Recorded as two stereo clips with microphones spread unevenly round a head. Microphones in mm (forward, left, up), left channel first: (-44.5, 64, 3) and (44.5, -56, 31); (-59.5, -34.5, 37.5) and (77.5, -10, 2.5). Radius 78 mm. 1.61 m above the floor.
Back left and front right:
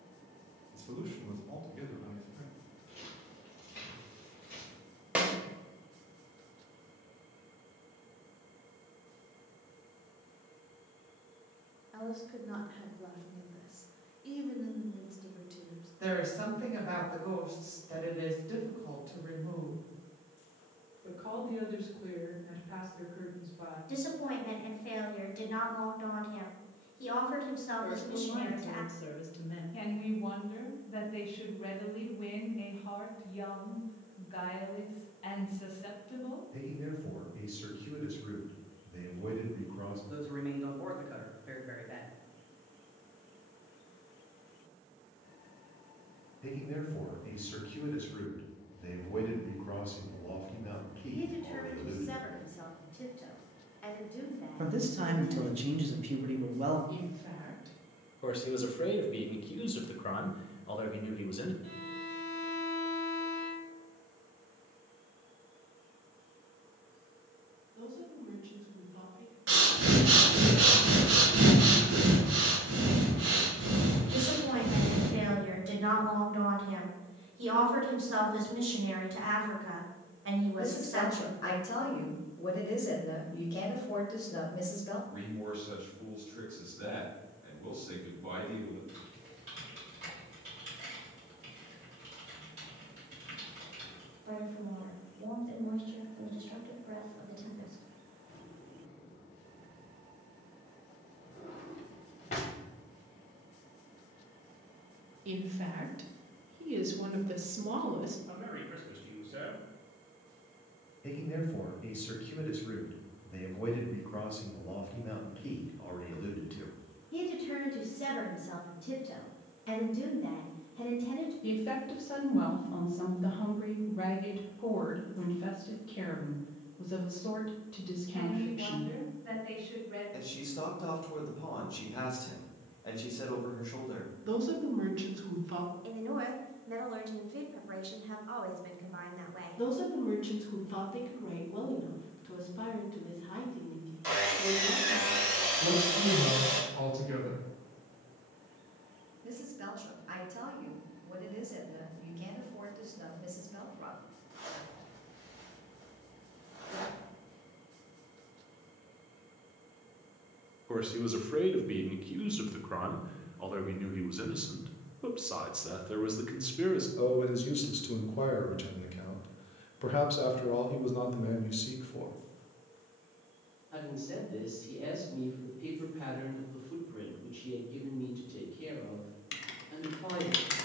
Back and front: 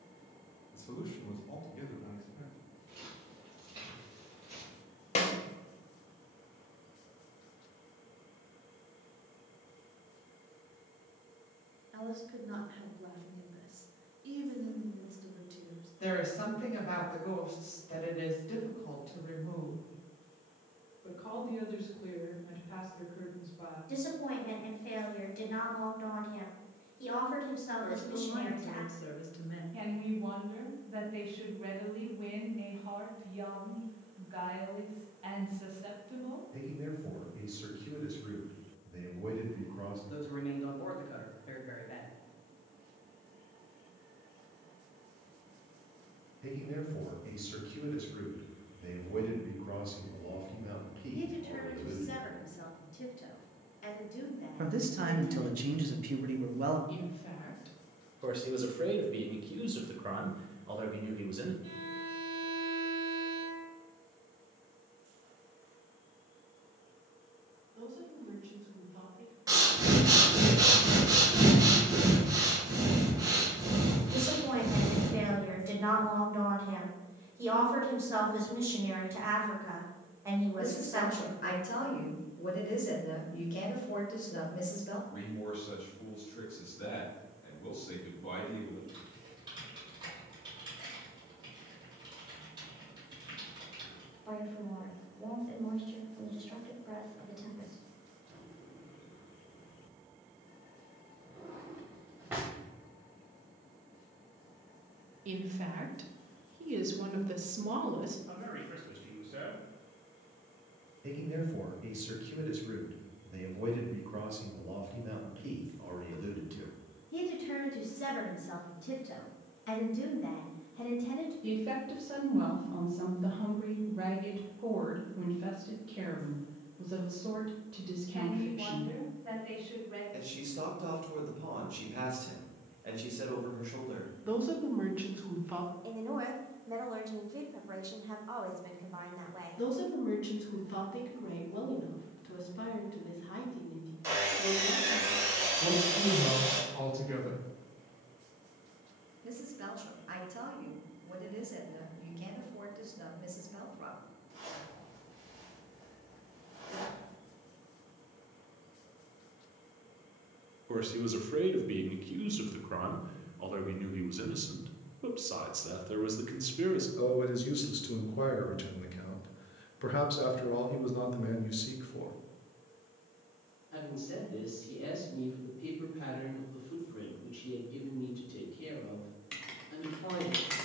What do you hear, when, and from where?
0.7 s a man speaking: 95° right, 0.7 m; by 2.7 s 160° right, 1.2 m
2.9 s footsteps: 50° left, 1.8 m; by 4.8 s 65° right, 1.5 m
5.2 s a snare drum: 135° right, 0.6 m
11.9 s a woman speaking: 30° left, 0.8 m
16.0 s a woman speaking: 125° right, 1.7 m
21.0 s a woman speaking: 115° right, 1.8 m
23.9 s a woman speaking: 170° left, 0.9 m
27.8 s a woman speaking: 175° left, 0.6 m
29.7 s a woman speaking: 70° left, 0.8 m
36.5 s a man speaking: 50° right, 1.6 m
40.1 s a man speaking: 130° right, 0.9 m
46.4 s a man speaking: 45° left, 1.1 m
51.1 s a woman speaking: 150° right, 0.8 m
54.6 s a man speaking: 15° right, 0.6 m
56.9 s a woman speaking: 120° right, 0.8 m
58.2 s a man speaking: 70° left, 0.6 m
61.6 s a violin: 35° left, 1.6 m
67.7 s a woman speaking: 25° right, 1.8 m
69.5 s breathing: 55° right, 0.9 m
74.1 s a woman speaking: 60° right, 1.5 m
80.6 s a woman speaking: 160° right, 1.1 m
85.1 s a man speaking: 125° right, 1.8 m
88.9 s typing on a keyboard: 50° right, 1.9 m
94.2 s a woman speaking: 80° right, 1.5 m
98.3 s a drawer: 100° left, 0.8 m
105.2 s a woman speaking: 30° right, 0.6 m
108.3 s a man speaking: 15° right, 0.7 m
111.0 s a man speaking: 50° left, 0.9 m
117.1 s a woman speaking: straight behind, 1.3 m
121.4 s a woman speaking: 70° left, 0.6 m
128.1 s a woman speaking: 35° right, 1.8 m
130.1 s a man speaking: 55° left, 0.8 m
134.2 s a woman speaking: 65° right, 0.7 m
135.8 s a woman speaking: 60° right, 0.6 m
139.6 s a woman speaking: 175° right, 1.2 m
144.0 s sawing: 70° right, 1.2 m
145.6 s a man speaking: 65° right, 1.5 m
149.2 s a woman speaking: 10° right, 0.8 m
154.3 s a zipper: 30° right, 1.4 m
160.7 s a man speaking: 35° left, 0.5 m
167.0 s a man speaking: 170° left, 0.6 m
173.7 s a woman speaking: 150° right, 1.2 m
179.3 s writing: 115° left, 0.5 m